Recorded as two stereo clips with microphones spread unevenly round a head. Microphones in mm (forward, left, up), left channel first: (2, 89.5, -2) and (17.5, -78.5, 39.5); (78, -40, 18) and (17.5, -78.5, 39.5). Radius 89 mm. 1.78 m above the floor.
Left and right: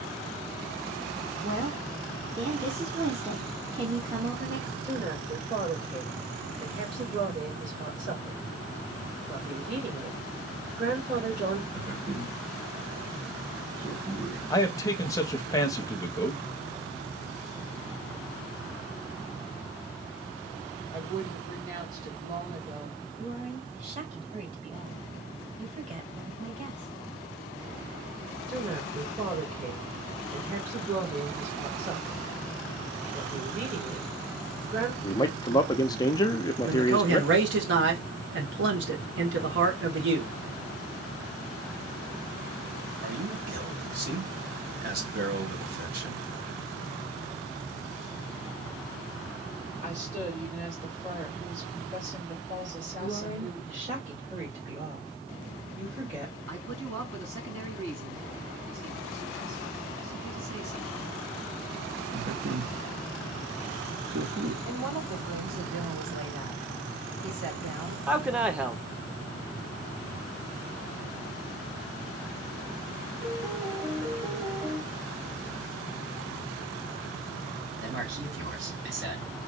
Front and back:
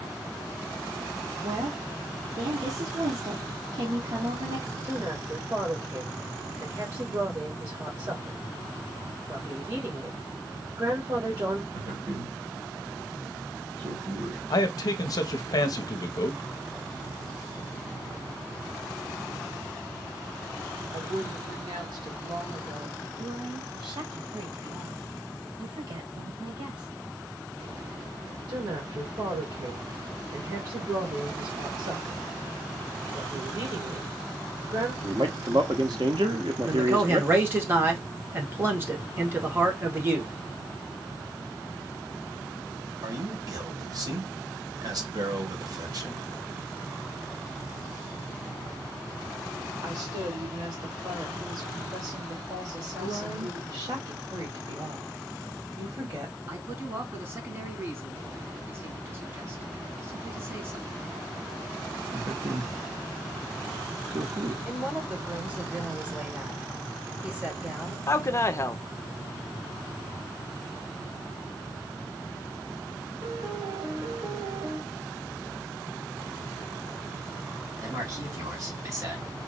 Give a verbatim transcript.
Well, Dan, this is Wednesday. Can you come over next? Soon after, father came. The taxi brought in his hot supper. While he was eating it, Grandfather John... I have taken such a fancy to the goat. I would have renounced it long ago. You're such a great guest. You forget one of my guests. Soon after, father came, and Hepsy brought in his hot supper. While he was eating it, Grandfather... We might come up against danger if my theory is correct. The Kohen raised his knife and plunged it into the heart of the youth. Are you ill, Lucy? Asked Beryl with affection. I stood even as the friar who was confessing the false assassin who... Shaki hurry to be off. You forget. I put you off with a secondary reason. You seem to suggest something to say something. I have been so full. In one of the rooms, the dinner was laid out. He sat down. How can I help? That marquee of yours, I said.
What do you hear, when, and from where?
1.4 s a woman speaking: 140° right, 1.5 m
4.8 s a woman speaking: 125° right, 3 m
11.7 s a man speaking: 145° right, 1.9 m
14.5 s a man speaking: 15° left, 0.8 m
20.9 s a woman speaking: 145° right, 1.9 m
23.2 s a woman speaking: 135° right, 2.5 m
28.5 s a woman speaking: 135° right, 2.5 m
35.0 s a man speaking: 170° left, 0.5 m
36.7 s a man speaking: 95° right, 1.6 m
43.0 s a man speaking: 120° right, 2 m
49.8 s a woman speaking: 130° right, 2.5 m
53.0 s a woman speaking: 130° right, 2.5 m
56.5 s a man speaking: 95° right, 3 m
62.1 s a man speaking: 110° right, 1.0 m
64.6 s a woman speaking: 85° right, 2 m
68.1 s a man speaking: 20° right, 0.6 m
73.2 s a piano: 145° right, 2.5 m
77.8 s a man speaking: 105° right, 3.5 m